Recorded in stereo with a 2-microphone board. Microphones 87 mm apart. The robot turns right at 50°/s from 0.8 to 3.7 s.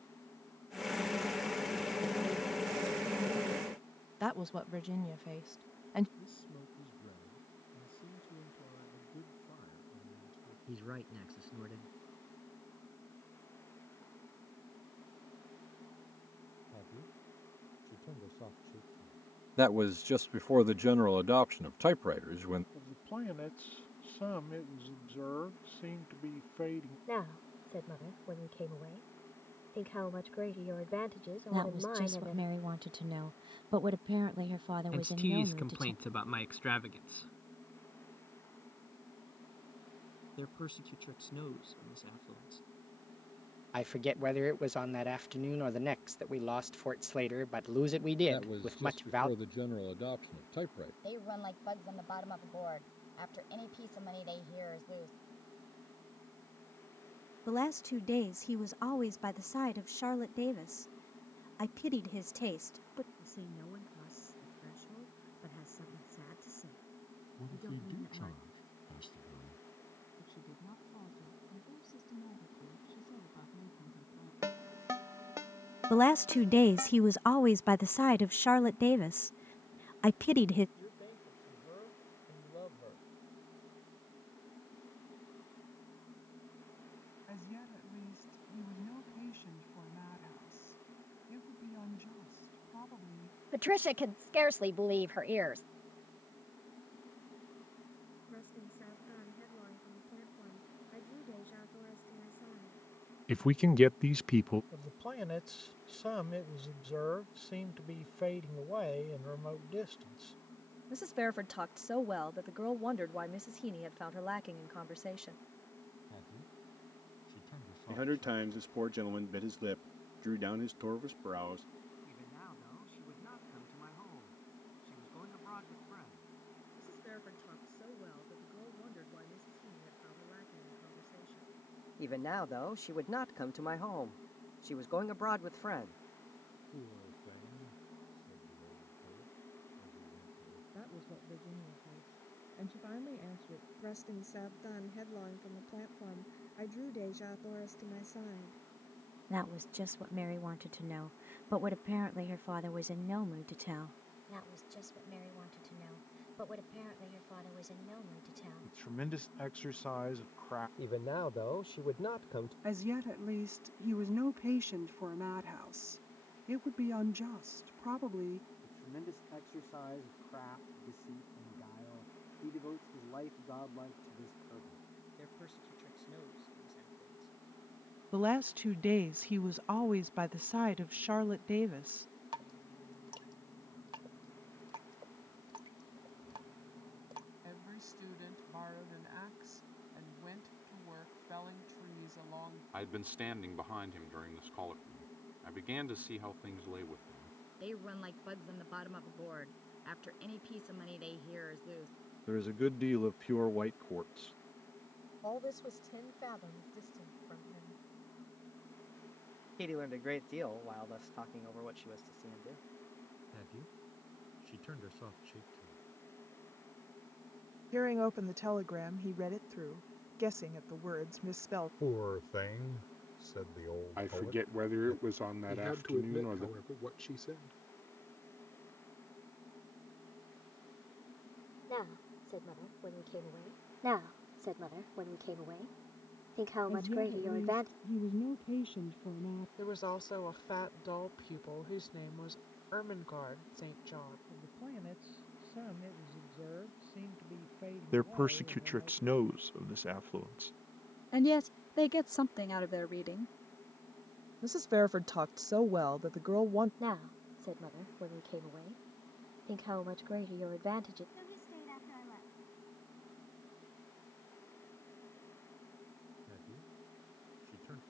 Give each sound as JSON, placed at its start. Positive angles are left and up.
{"t": 4.2, "sound": "a woman speaking", "side_deg": -5}
{"t": 6.2, "sound": "a man speaking", "side_deg": 85}
{"t": 10.7, "sound": "a man speaking", "side_deg": -10}
{"t": 16.7, "sound": "a man speaking", "side_deg": 45}
{"t": 19.6, "sound": "a man speaking", "side_deg": -35}
{"t": 22.7, "sound": "a man speaking", "side_deg": 20}
{"t": 27.1, "sound": "a woman speaking", "side_deg": 20}
{"t": 31.5, "sound": "a woman speaking", "side_deg": -60}
{"t": 34.9, "sound": "a man speaking", "side_deg": 15}
{"t": 40.4, "sound": "a man speaking", "side_deg": 65}
{"t": 43.7, "sound": "a man speaking", "side_deg": -5}
{"t": 48.3, "sound": "a man speaking", "side_deg": 60}
{"t": 51.0, "sound": "a woman speaking", "side_deg": 55}
{"t": 57.5, "sound": "a woman speaking", "side_deg": 35}
{"t": 63.2, "sound": "a woman speaking", "side_deg": 25}
{"t": 67.4, "sound": "a man speaking", "side_deg": 70}
{"t": 70.2, "sound": "a woman speaking", "side_deg": 50}
{"t": 74.4, "sound": "a ringtone", "side_deg": -35}
{"t": 75.9, "sound": "a woman speaking", "side_deg": 25}
{"t": 80.8, "sound": "a man speaking", "side_deg": 60}
{"t": 87.3, "sound": "a woman speaking", "side_deg": 25}
{"t": 93.5, "sound": "a woman speaking", "side_deg": -20}
{"t": 98.3, "sound": "a woman speaking", "side_deg": 20}
{"t": 103.3, "sound": "a man speaking", "side_deg": 10}
{"t": 104.7, "sound": "a man speaking", "side_deg": 5}
{"t": 110.9, "sound": "a woman speaking", "side_deg": -10}
{"t": 116.1, "sound": "a man speaking", "side_deg": 55}
{"t": 117.9, "sound": "a man speaking", "side_deg": -50}
{"t": 122.0, "sound": "a man speaking", "side_deg": 15}
{"t": 126.8, "sound": "a woman speaking", "side_deg": 10}
{"t": 132.0, "sound": "a man speaking", "side_deg": 40}
{"t": 136.7, "sound": "a man speaking", "side_deg": 70}
{"t": 140.7, "sound": "a woman speaking", "side_deg": -5}
{"t": 143.8, "sound": "a woman speaking", "side_deg": 35}
{"t": 149.3, "sound": "a woman speaking", "side_deg": -25}
{"t": 154.3, "sound": "a woman speaking", "side_deg": 0}
{"t": 158.6, "sound": "a man speaking", "side_deg": 15}
{"t": 160.8, "sound": "a man speaking", "side_deg": 80}
{"t": 162.6, "sound": "a woman speaking", "side_deg": -30}
{"t": 168.6, "sound": "a man speaking", "side_deg": 35}
{"t": 175.2, "sound": "a man speaking", "side_deg": -5}
{"t": 178.1, "sound": "a woman speaking", "side_deg": -20}
{"t": 182.3, "sound": "dripping", "side_deg": -65}
{"t": 187.4, "sound": "a woman speaking", "side_deg": -40}
{"t": 192.7, "sound": "a man speaking", "side_deg": -20}
{"t": 197.6, "sound": "a woman speaking", "side_deg": -10}
{"t": 202.3, "sound": "a man speaking", "side_deg": 10}
{"t": 205.2, "sound": "a woman speaking", "side_deg": 45}
{"t": 209.6, "sound": "a man speaking", "side_deg": 0}
{"t": 213.3, "sound": "a man speaking", "side_deg": -10}
{"t": 217.7, "sound": "a woman speaking", "side_deg": -30}
{"t": 221.8, "sound": "a man speaking", "side_deg": 50}
{"t": 224.0, "sound": "a man speaking", "side_deg": -25}
{"t": 225.5, "sound": "a man speaking", "side_deg": 5}
{"t": 231.7, "sound": "a woman speaking", "side_deg": 55}
{"t": 233.8, "sound": "a woman speaking", "side_deg": -40}
{"t": 236.7, "sound": "a woman speaking", "side_deg": 90}
{"t": 239.6, "sound": "a woman speaking", "side_deg": 60}
{"t": 244.3, "sound": "a man speaking", "side_deg": -15}
{"t": 247.9, "sound": "a man speaking", "side_deg": -25}
{"t": 251.1, "sound": "a woman speaking", "side_deg": 50}
{"t": 254.4, "sound": "a woman speaking", "side_deg": -45}
{"t": 256.8, "sound": "a woman speaking", "side_deg": -50}
{"t": 261.1, "sound": "a woman speaking", "side_deg": 30}
{"t": 266.3, "sound": "a man speaking", "side_deg": -30}